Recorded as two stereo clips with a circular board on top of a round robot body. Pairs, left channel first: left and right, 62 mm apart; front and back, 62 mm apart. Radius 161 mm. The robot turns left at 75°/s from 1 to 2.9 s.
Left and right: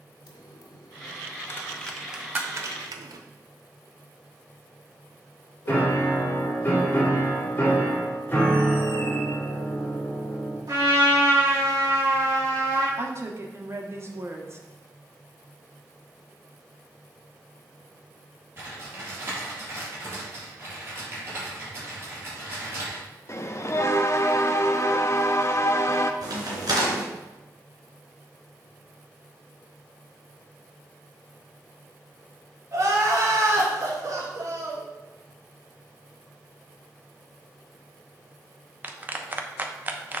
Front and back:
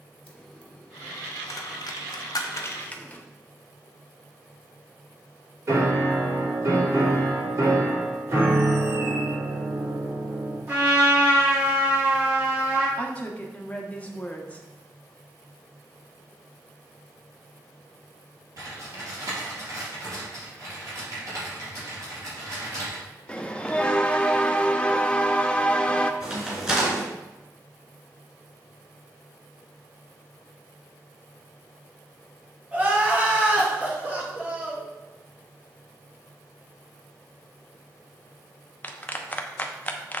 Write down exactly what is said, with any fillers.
I took it and read these words.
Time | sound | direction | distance
0.3 | a dropped coin | 75° left | 0.6 m
5.7 | a piano | 145° left | 2.5 m
10.7 | a trumpet | 125° right | 4 m
13.0 | a woman speaking | 60° right | 1.5 m
18.6 | typing on a keyboard | 145° right | 4 m
23.3 | a bell | 70° left | 0.8 m
26.2 | a crack | 100° right | 3 m
32.7 | crying | 115° right | 2 m
38.8 | a clap | 45° right | 1.1 m